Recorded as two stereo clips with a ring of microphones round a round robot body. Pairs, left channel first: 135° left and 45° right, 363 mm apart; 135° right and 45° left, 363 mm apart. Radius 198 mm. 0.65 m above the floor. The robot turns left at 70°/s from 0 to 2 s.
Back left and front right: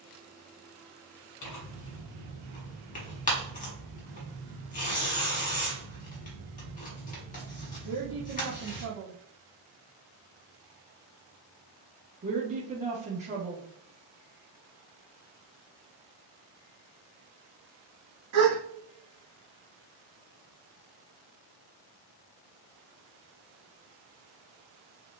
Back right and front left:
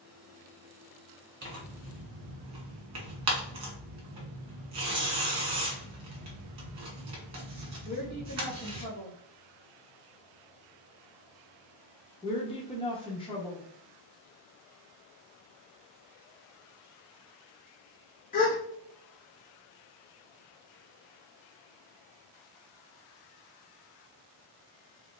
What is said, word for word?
We're deep enough in trouble. We're deep enough in trouble.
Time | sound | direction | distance
1.4 | tearing paper | 105° left | 1.8 m
7.8 | a woman speaking | 70° right | 1.4 m
12.2 | a woman speaking | 80° right | 1.2 m
18.3 | a gasp | 70° right | 1.3 m